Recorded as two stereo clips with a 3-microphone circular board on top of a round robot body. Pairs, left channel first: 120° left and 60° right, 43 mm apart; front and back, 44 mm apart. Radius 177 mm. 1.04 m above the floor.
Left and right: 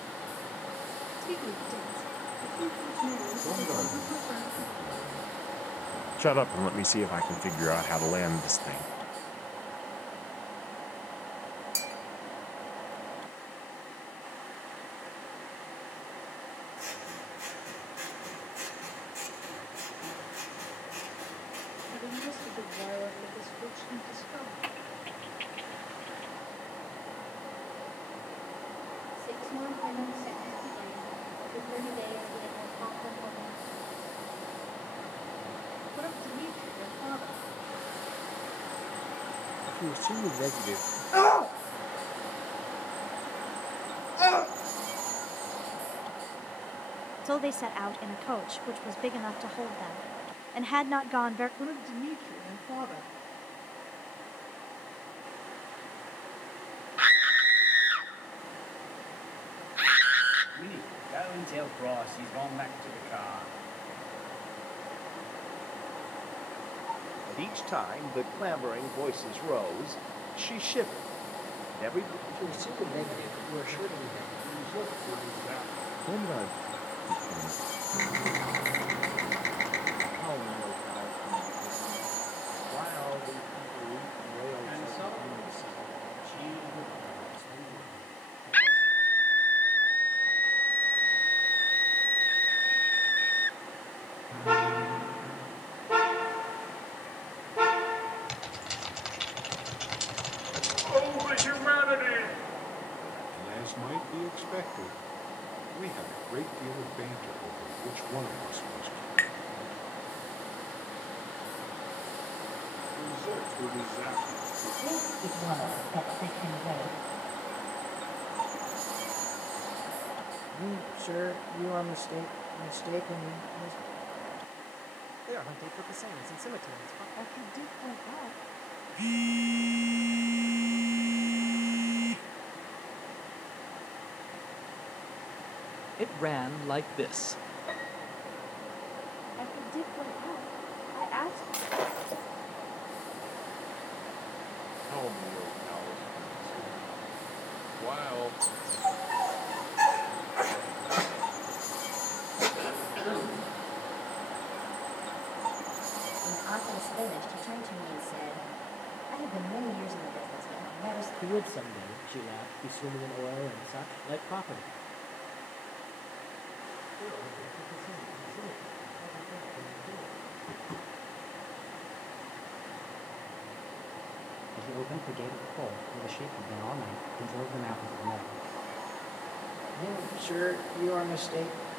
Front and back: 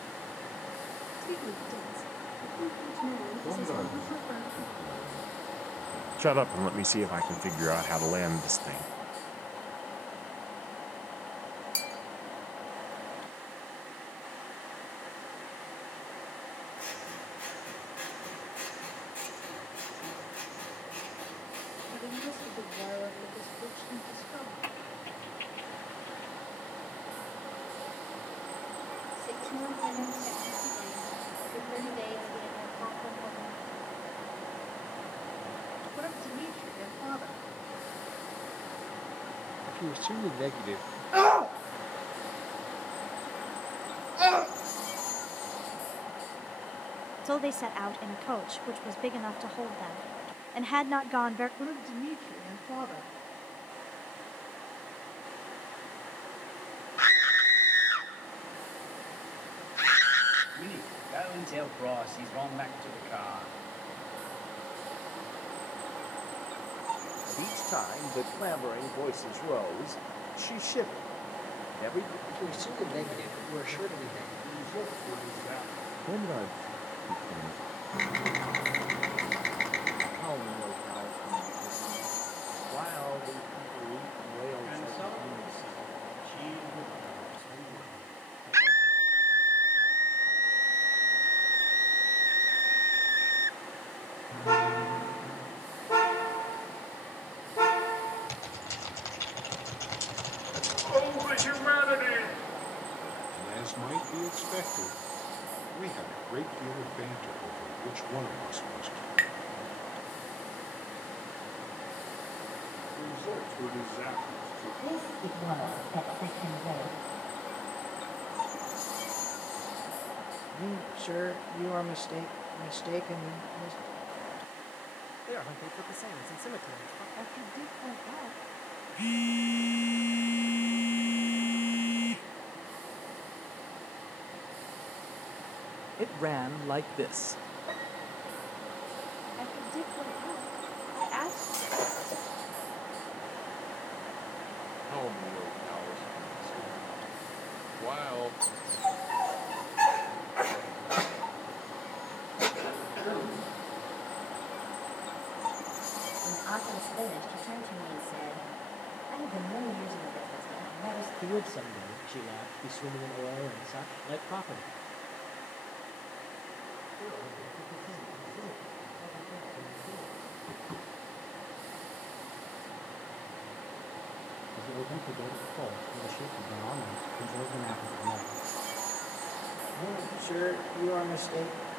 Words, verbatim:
Shut up and let me see if I can figure out how to land this thing. He was chief executive. Oh! Oh! So they set out in a coach which was big enough to hold them, and had not gone very far. Dimitri and father. Minnie, go and tell Bryce he's gone back to the car. Each time the clamoring voices rose, she shivered. Every it was super negative. We're sure to be when did I oh no, wow, these people eat whales and so expected, we had a great deal of banter over which one of us was to. The results were disastrous. Yes, it was that second race. Mm, sir, you are mistake, mistaken. Mis they are hunting for the sands and cemeteries. As you did point out. It ran like this. At the different house, I asked you. Oh, no, wow. When Athos finished, he turned to me and said, I have been many years in the business, but I've never steered someday, she laughed, be swimming in oil and such, like property. As he opened the gate of the pole, where the sheep had been all night, and drove them out into the night. Oh, sir, you are mistaken.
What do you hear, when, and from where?
1.2 s a woman speaking: 20° left, 4 m; by 4.4 s 15° right, 5 m
3.4 s a man speaking: 40° right, 4.5 m
6.2 s a man speaking: 150° left, 0.6 m
11.8 s a bell: 65° right, 1.6 m
16.8 s scissors: 60° right, 7.5 m
21.9 s a woman speaking: 45° right, 4.5 m
24.6 s a crack: 10° right, 4.5 m
29.2 s a woman speaking: 80° right, 6 m
36.0 s a woman speaking: 105° right, 3 m
39.7 s a man speaking: 125° left, 0.7 m
41.1 s a shout: 125° left, 0.6 m
47.2 s a woman speaking: 120° right, 0.8 m
51.6 s a woman speaking: 90° right, 1.8 m
57.0 s a scream: 15° right, 2 m
60.5 s a man speaking: 115° right, 2.5 m
67.3 s a man speaking: 5° left, 0.9 m
72.3 s a man speaking: 80° right, 5.5 m
74.4 s a man speaking: 15° right, 3.5 m
76.0 s a man speaking: 165° right, 0.6 m
77.9 s typing on a keyboard: 75° right, 3.5 m
80.2 s a man speaking: 95° right, 1.0 m
84.6 s a man speaking: 55° right, 8 m
88.5 s a scream: 170° left, 0.5 m
94.3 s a car horn: straight ahead, 2.5 m
98.3 s typing on a keyboard: 20° left, 1.7 m
100.5 s a shout: 20° right, 7 m
103.3 s a man speaking: 110° right, 1.8 m
109.2 s tapping: 140° left, 0.9 m
113.0 s a man speaking: 40° right, 3 m
114.8 s a woman speaking: 15° right, 8.5 m
120.5 s a man speaking: 70° right, 1.7 m
125.3 s a man speaking: 45° right, 0.6 m
127.2 s a woman speaking: 130° left, 0.8 m
129.0 s a phone buzzing: 40° right, 0.7 m
136.0 s a man speaking: 170° right, 0.8 m
137.7 s a piano: 175° right, 0.9 m
139.4 s a woman speaking: 90° left, 1.2 m
141.5 s breaking glass: 5° left, 2 m
144.9 s a man speaking: 115° right, 1.0 m
148.4 s a dog barking: 65° right, 3.5 m
152.6 s a cough: 5° left, 5 m
156.2 s a woman speaking: 50° right, 6 m
161.2 s a man speaking: 70° left, 1.0 m
167.0 s a man speaking: 50° right, 9 m
170.5 s tapping: 120° left, 2 m
174.6 s a man speaking: 15° left, 1.4 m
179.7 s a man speaking: 5° left, 7 m